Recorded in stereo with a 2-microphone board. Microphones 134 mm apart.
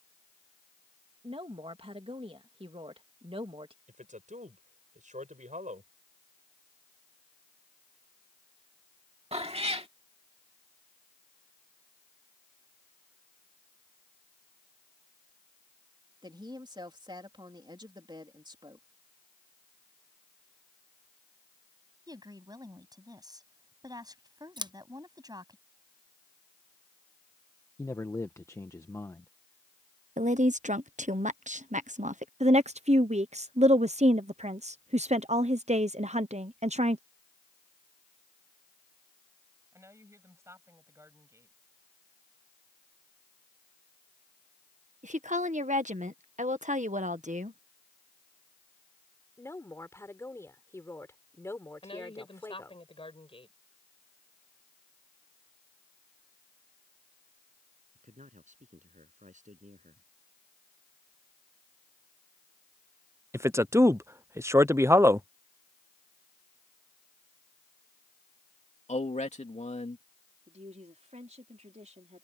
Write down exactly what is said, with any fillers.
No more Patagonia, he roared. No more t- If it's a tube, it's sure to be hollow. Then he himself sat upon the edge of the bed and spoke. He agreed willingly to this, but asked further that one of the Draken... He never lived to change his mind. The ladies drunk too much, Maximoff. For the next few weeks, little was seen of the prince, who spent all his days in hunting and trying... And now you hear them stopping at the garden gate. If you call in your regiment, I will tell you what I'll do. No more Patagonia, he roared. No more Tierra del Fuego. And now you hear them stopping at the garden gate. I could not help speaking to her, for I stood near her. If it's a tube, it's sure to be hollow. Oh, wretched one. The duties of friendship and tradition had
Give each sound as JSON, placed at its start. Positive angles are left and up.
{"t": 1.2, "sound": "a woman speaking", "side_deg": -50}
{"t": 3.9, "sound": "a man speaking", "side_deg": -85}
{"t": 9.3, "sound": "a cat meowing", "side_deg": -55}
{"t": 16.2, "sound": "a woman speaking", "side_deg": -35}
{"t": 22.1, "sound": "a woman speaking", "side_deg": -30}
{"t": 24.6, "sound": "scissors", "side_deg": -35}
{"t": 27.8, "sound": "a man speaking", "side_deg": 25}
{"t": 30.2, "sound": "a woman speaking", "side_deg": -75}
{"t": 32.4, "sound": "a woman speaking", "side_deg": -65}
{"t": 39.7, "sound": "a woman speaking", "side_deg": -20}
{"t": 45.0, "sound": "a woman speaking", "side_deg": -75}
{"t": 49.4, "sound": "a woman speaking", "side_deg": 20}
{"t": 51.8, "sound": "a woman speaking", "side_deg": 45}
{"t": 58.0, "sound": "a man speaking", "side_deg": -80}
{"t": 63.3, "sound": "a man speaking", "side_deg": -20}
{"t": 68.9, "sound": "a man speaking", "side_deg": 65}
{"t": 70.5, "sound": "a woman speaking", "side_deg": -65}